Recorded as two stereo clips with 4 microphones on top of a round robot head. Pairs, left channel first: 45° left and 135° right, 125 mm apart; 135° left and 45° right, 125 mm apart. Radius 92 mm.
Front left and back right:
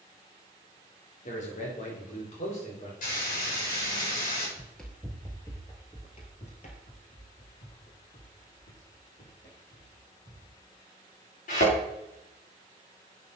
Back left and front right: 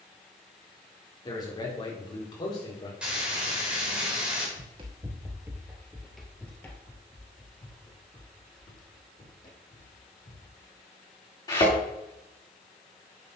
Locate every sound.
1.2 s a man speaking: 75° left, 4 m; by 2.9 s 80° left, 5.5 m
3.0 s frying: 40° left, 7.5 m
4.6 s running footsteps: 45° right, 1.8 m; by 10.4 s 85° left, 4.5 m
11.5 s a thud: 70° left, 7.5 m